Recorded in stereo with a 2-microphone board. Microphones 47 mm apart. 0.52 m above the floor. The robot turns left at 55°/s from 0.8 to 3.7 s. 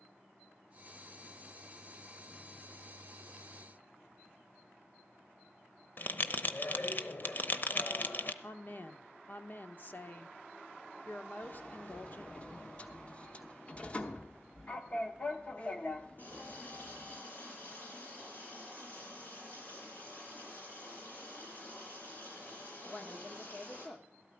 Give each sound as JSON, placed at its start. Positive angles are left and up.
{"t": 6.0, "sound": "a bell", "side_deg": 45, "distance_m": 0.8}
{"t": 8.4, "sound": "a woman speaking", "side_deg": 40, "distance_m": 0.9}
{"t": 11.4, "sound": "a sliding door", "side_deg": 30, "distance_m": 1.0}
{"t": 16.2, "sound": "a running tap", "side_deg": 40, "distance_m": 8.0}
{"t": 22.9, "sound": "a woman speaking", "side_deg": 30, "distance_m": 1.1}